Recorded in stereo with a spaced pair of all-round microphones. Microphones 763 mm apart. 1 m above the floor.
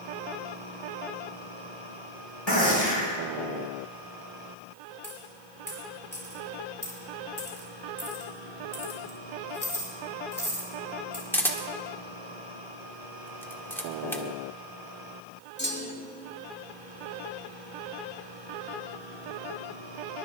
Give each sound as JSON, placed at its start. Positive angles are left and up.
{"t": 2.5, "sound": "a gunshot", "side_deg": 35, "distance_m": 4.0}
{"t": 5.0, "sound": "a dropped coin", "side_deg": 15, "distance_m": 5.0}
{"t": 11.3, "sound": "a camera shutter", "side_deg": 5, "distance_m": 1.4}
{"t": 15.6, "sound": "a clunk", "side_deg": 15, "distance_m": 2.0}